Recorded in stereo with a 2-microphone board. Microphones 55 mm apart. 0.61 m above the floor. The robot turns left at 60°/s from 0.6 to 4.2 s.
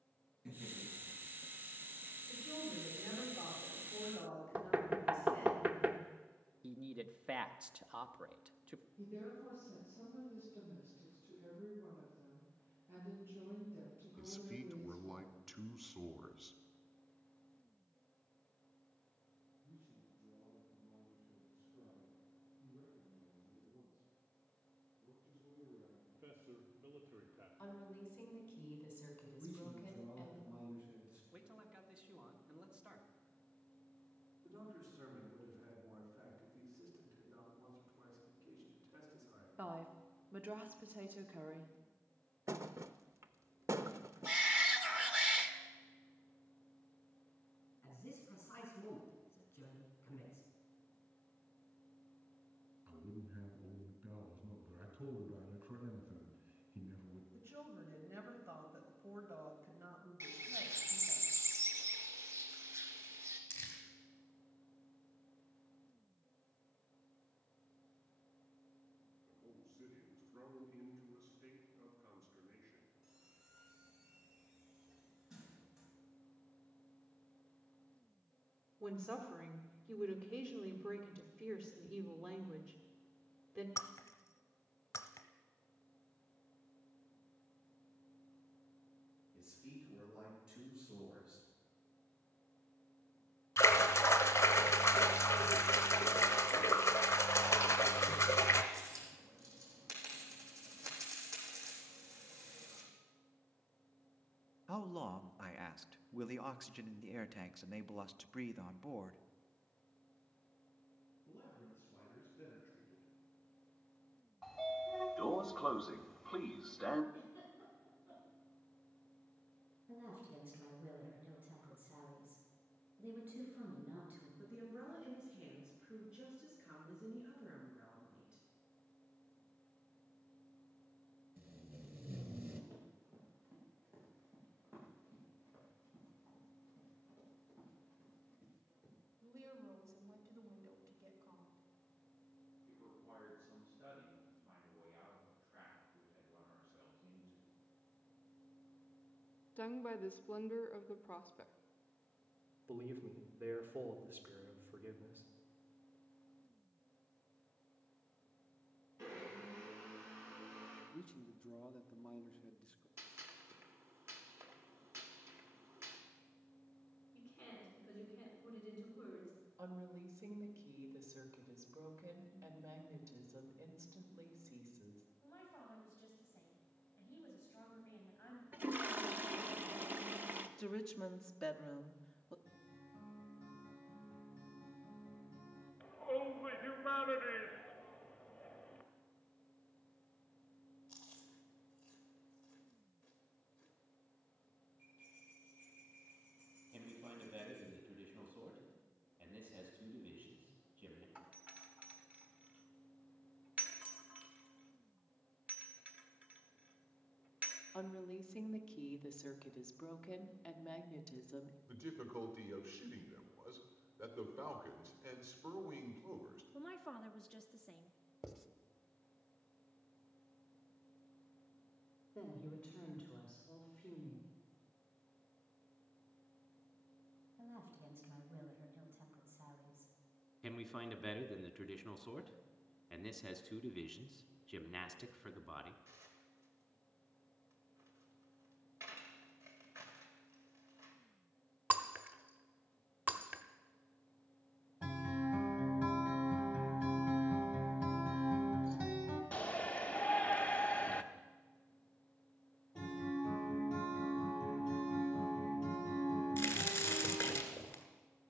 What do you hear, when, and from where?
0.5 s laughter: 10° right (ahead or behind), 6 m; by 2.1 s 75° left (ahead or behind), 6 m
2.3 s a woman speaking: 140° left, 3.5 m; by 5.5 s 25° left, 3.5 m
4.5 s knocking: 30° right (ahead or behind), 0.7 m
6.6 s a man speaking: 20° right (ahead or behind), 0.6 m
9.0 s a woman speaking: 45° right (ahead or behind), 9.5 m
14.2 s a man speaking: 5° right (ahead or behind), 1.2 m
19.6 s a man speaking: 35° right (ahead or behind), 7.5 m
26.1 s a man speaking: 45° right (ahead or behind), 1.2 m
27.6 s a woman speaking: 30° left (ahead or behind), 4 m
29.4 s a man speaking: 25° right (ahead or behind), 7.5 m
31.3 s a man speaking: 20° right (ahead or behind), 1.5 m
34.4 s a man speaking: 80° right, 7 m
39.6 s a woman speaking: 35° right (ahead or behind), 1.0 m
42.5 s a thud: 65° right (ahead or behind), 0.6 m
44.2 s a shout: 20° right (ahead or behind), 1.0 m
47.8 s a man speaking: 40° left (ahead or behind), 6 m
52.9 s a man speaking: 40° right (ahead or behind), 4 m
57.3 s a woman speaking: 50° right (ahead or behind), 3 m
60.2 s a bird: 60° right (ahead or behind), 1.5 m
63.5 s crumpling: 40° left (ahead or behind), 3 m
69.3 s a man speaking: 80° right, 7.5 m
73.0 s a squeak: 10° right (ahead or behind), 3.5 m
78.8 s a woman speaking: 40° right (ahead or behind), 1.4 m
83.8 s breaking glass: 75° left (ahead or behind), 0.8 m
89.3 s a man speaking: 15° right (ahead or behind), 9.5 m
93.6 s a splash: 60° left (ahead or behind), 1.1 m
98.7 s a dropped coin: 85° right, 4.5 m
104.7 s a man speaking: centre (ahead or behind), 0.5 m
111.3 s a man speaking: 40° left (ahead or behind), 7 m
114.4 s a sliding door: 5° left (ahead or behind), 0.7 m
117.1 s a giggle: 30° right (ahead or behind), 6.5 m
119.9 s a woman speaking: 30° right (ahead or behind), 7.5 m
124.4 s a woman speaking: 20° right (ahead or behind), 7 m
131.4 s tape being pulled: 40° right (ahead or behind), 1.9 m
132.7 s running footsteps: 50° right (ahead or behind), 7 m; by 138.9 s 30° right (ahead or behind), 13 m
139.2 s a woman speaking: 75° right (ahead or behind), 3 m
142.7 s a man speaking: 40° right (ahead or behind), 9 m
149.6 s a woman speaking: 30° left (ahead or behind), 0.7 m
152.7 s a man speaking: 40° right (ahead or behind), 1.8 m
159.0 s a blender: 80° right, 8 m
160.9 s a man speaking: 20° left (ahead or behind), 0.7 m
163.0 s a gunshot: 55° right (ahead or behind), 1.7 m
167.1 s a woman speaking: 20° left (ahead or behind), 7.5 m
169.6 s a woman speaking: 70° right (ahead or behind), 2.5 m
175.2 s a woman speaking: 40° left (ahead or behind), 4 m
178.5 s a toilet flushing: 35° right (ahead or behind), 0.7 m
180.6 s a woman speaking: 10° left (ahead or behind), 0.9 m
182.4 s a guitar: 70° right (ahead or behind), 3.5 m
185.8 s a shout: 20° left (ahead or behind), 1.2 m
190.9 s chewing: 20° left (ahead or behind), 2.0 m
194.8 s cutlery clinking: 35° right (ahead or behind), 9.5 m
196.7 s a man speaking: 35° right (ahead or behind), 5 m
201.2 s a doorbell: 25° right (ahead or behind), 1.4 m
207.7 s a woman speaking: 15° left (ahead or behind), 1.0 m
211.7 s a man speaking: 50° right (ahead or behind), 2.5 m
216.5 s a woman speaking: 10° left (ahead or behind), 0.7 m
218.2 s writing: 5° right (ahead or behind), 0.8 m
222.2 s a woman speaking: 20° left (ahead or behind), 1.9 m
227.4 s a woman speaking: 45° right (ahead or behind), 3 m
230.4 s a man speaking: 5° left (ahead or behind), 1.0 m
235.9 s dishes clattering: 60° right (ahead or behind), 1.8 m
241.7 s breaking glass: 35° right (ahead or behind), 0.8 m
244.8 s a guitar: 30° right (ahead or behind), 1.8 m
249.3 s a shout: 25° left (ahead or behind), 0.8 m
252.8 s a guitar: 15° left (ahead or behind), 6 m
256.4 s a crack: 45° left (ahead or behind), 1.6 m